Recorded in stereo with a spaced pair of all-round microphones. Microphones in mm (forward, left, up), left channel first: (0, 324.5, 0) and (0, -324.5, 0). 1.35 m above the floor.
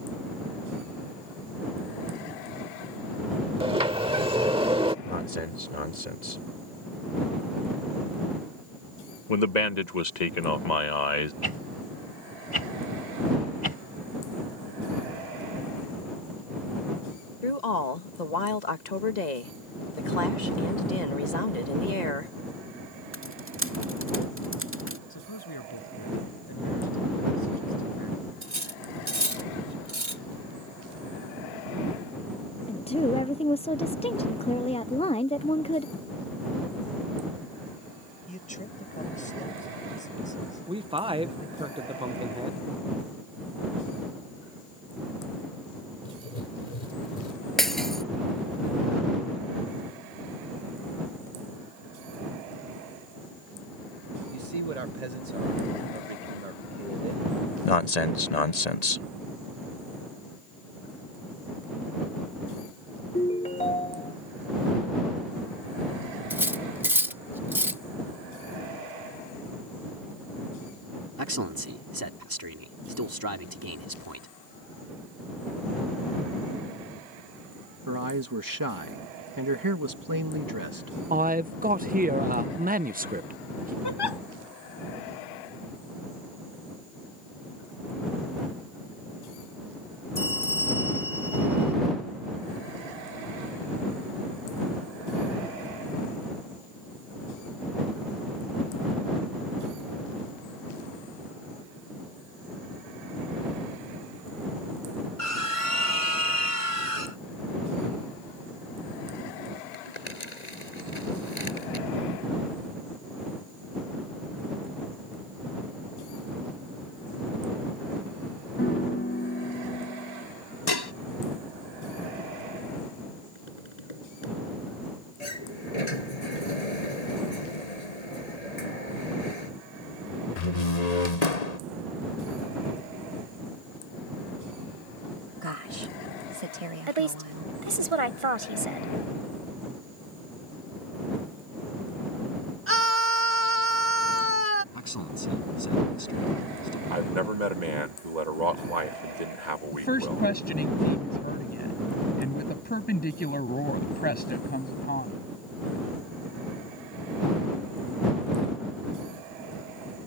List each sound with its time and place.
3.6 s a sliding door: 10° right (ahead or behind)
5.0 s a man speaking: 85° left
9.3 s a man speaking: 80° left
11.4 s a whoosh: 30° right (ahead or behind)
17.4 s a woman speaking: 75° left (ahead or behind)
23.1 s typing on a keyboard: 20° right (ahead or behind)
25.1 s a man speaking: 30° left (ahead or behind)
28.4 s cutlery clinking: 40° right (ahead or behind)
32.7 s a woman speaking: 10° left (ahead or behind)
38.3 s a man speaking: 10° left (ahead or behind)
40.7 s a man speaking: 10° right (ahead or behind)
46.0 s writing: 65° left (ahead or behind)
47.6 s breaking glass: centre (ahead or behind)
54.3 s a man speaking: 70° right (ahead or behind)
57.6 s a man speaking: 70° left (ahead or behind)
63.1 s a ringtone: 10° left (ahead or behind)
66.3 s cutlery clinking: 5° right (ahead or behind)
71.2 s a man speaking: 30° right (ahead or behind)
77.9 s a man speaking: 30° right (ahead or behind)
81.1 s a man speaking: 15° right (ahead or behind)
83.8 s a giggle: 35° left (ahead or behind)
90.2 s a bell: 85° left
105.2 s a scream: 50° left (ahead or behind)
109.7 s crumpling: 70° left (ahead or behind)
118.6 s a piano: 15° left (ahead or behind)
120.7 s dishes clattering: 35° left (ahead or behind)
123.3 s tapping: 90° left
125.2 s a sliding door: 65° left (ahead or behind)
130.4 s a door slam: 70° left (ahead or behind)
135.4 s a woman speaking: 55° right (ahead or behind)
136.9 s a woman speaking: 45° right (ahead or behind)
142.7 s a scream: 20° right (ahead or behind)
144.7 s a man speaking: 30° left (ahead or behind)
146.9 s a man speaking: 85° right
149.7 s a woman speaking: 15° left (ahead or behind)